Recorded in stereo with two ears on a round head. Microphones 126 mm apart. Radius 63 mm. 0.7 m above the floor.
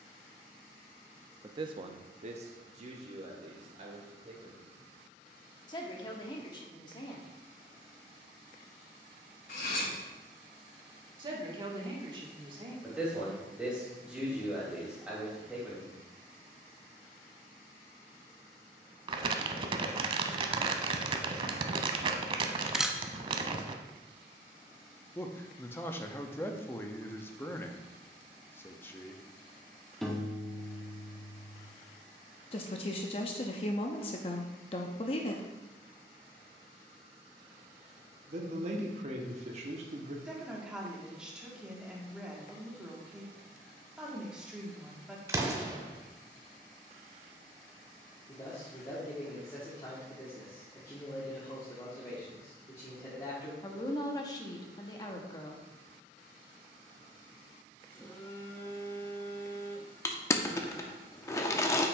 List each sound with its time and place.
1.4 s a man speaking: 25° right (ahead or behind), 0.5 m; by 4.7 s 45° right (ahead or behind), 2.5 m
5.7 s a woman speaking: 30° left (ahead or behind), 1.2 m
9.5 s cutlery clinking: 85° left, 2.5 m
11.2 s a woman speaking: 35° right (ahead or behind), 1.6 m
12.8 s a man speaking: 10° right (ahead or behind), 3 m
19.1 s crumpling: 35° right (ahead or behind), 0.7 m
22.7 s a camera shutter: 5° right (ahead or behind), 0.5 m
25.1 s a man speaking: 15° left (ahead or behind), 0.7 m
30.0 s a piano: centre (ahead or behind), 0.9 m
32.5 s a woman speaking: 40° left (ahead or behind), 0.6 m
38.3 s a man speaking: 50° right (ahead or behind), 1.2 m
40.2 s a woman speaking: 5° right (ahead or behind), 1.5 m
45.3 s an explosion: 25° right (ahead or behind), 1.3 m
48.3 s a man speaking: 25° left (ahead or behind), 1.5 m
53.6 s a woman speaking: 25° left (ahead or behind), 1.0 m
57.9 s a phone buzzing: 20° left (ahead or behind), 1.5 m
60.0 s crushing: 20° left (ahead or behind), 0.7 m